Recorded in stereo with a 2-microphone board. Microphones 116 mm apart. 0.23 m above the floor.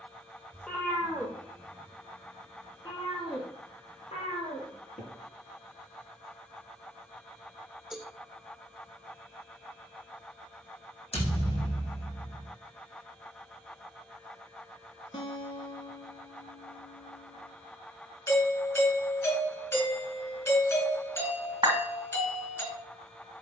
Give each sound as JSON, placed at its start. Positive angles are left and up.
{"t": 0.5, "sound": "a cat meowing", "side_deg": 10, "distance_m": 2.0}
{"t": 4.7, "sound": "a cupboard door", "side_deg": 55, "distance_m": 3.0}
{"t": 7.9, "sound": "a cowbell", "side_deg": 0, "distance_m": 1.1}
{"t": 11.1, "sound": "a thud", "side_deg": 55, "distance_m": 4.0}
{"t": 15.1, "sound": "a guitar", "side_deg": 45, "distance_m": 1.0}
{"t": 18.3, "sound": "a doorbell", "side_deg": 25, "distance_m": 3.0}
{"t": 21.6, "sound": "a clap", "side_deg": -40, "distance_m": 1.6}